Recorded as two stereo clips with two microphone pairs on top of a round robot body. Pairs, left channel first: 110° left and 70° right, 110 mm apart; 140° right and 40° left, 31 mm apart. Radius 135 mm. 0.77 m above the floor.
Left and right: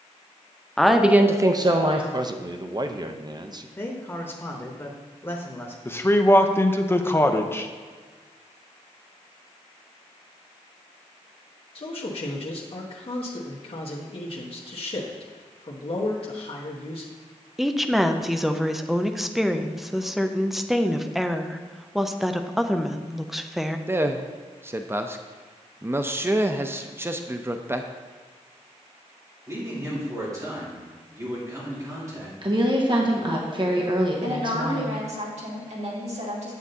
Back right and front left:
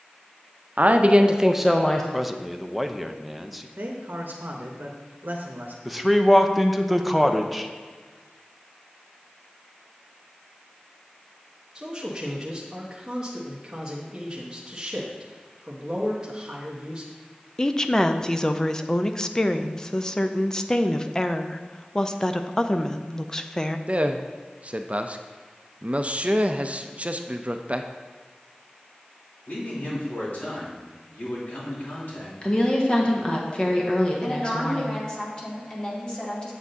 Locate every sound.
0.8 s a woman speaking: 25° left, 0.8 m; by 2.0 s 85° right, 0.8 m
2.1 s a man speaking: 65° right, 0.7 m
3.8 s a man speaking: 40° left, 0.9 m
5.8 s a man speaking: 155° left, 0.8 m
11.8 s a man speaking: 115° left, 1.2 m
17.6 s a woman speaking: 160° right, 0.7 m
23.9 s a man speaking: 5° right, 0.5 m
29.5 s a man speaking: 130° right, 3 m
32.4 s a woman speaking: 100° right, 1.3 m
34.2 s a woman speaking: 80° right, 2 m